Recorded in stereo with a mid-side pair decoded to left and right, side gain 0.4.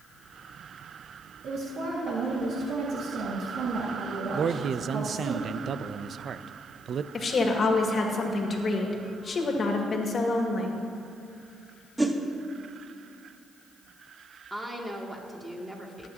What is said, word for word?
It was formed by one of those torrents of stones flung up by the Lord, he is unsound and double in his heart. Polit- if she had always had something to read, she would not have been so lonely. I know what to do, never fear.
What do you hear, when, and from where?
1.4 s a woman speaking: 65° right, 2.0 m
4.3 s a man speaking: 55° right, 0.5 m
7.1 s a woman speaking: 55° left, 1.9 m
12.0 s a whoosh: 10° right, 1.2 m
14.5 s a woman speaking: 10° right, 2.5 m